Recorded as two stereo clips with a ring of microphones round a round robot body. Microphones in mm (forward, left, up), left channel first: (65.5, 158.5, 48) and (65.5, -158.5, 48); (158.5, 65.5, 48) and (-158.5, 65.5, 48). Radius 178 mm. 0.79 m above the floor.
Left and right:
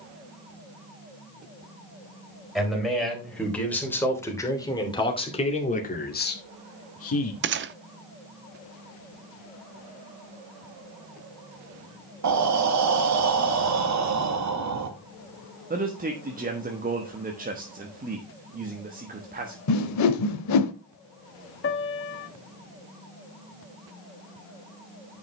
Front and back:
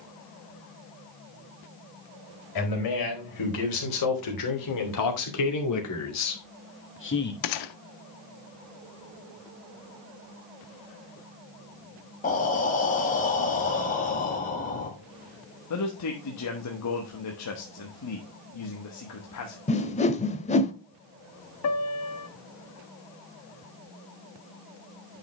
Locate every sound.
2.5 s a man speaking: straight ahead, 4 m; by 7.3 s 55° left, 1.7 m
7.4 s a gunshot: 35° right, 0.6 m
12.2 s breathing: 65° right, 1.5 m
15.7 s a man speaking: 30° right, 1.3 m
19.7 s a whoosh: 65° left, 0.9 m
21.6 s a piano: 40° left, 1.2 m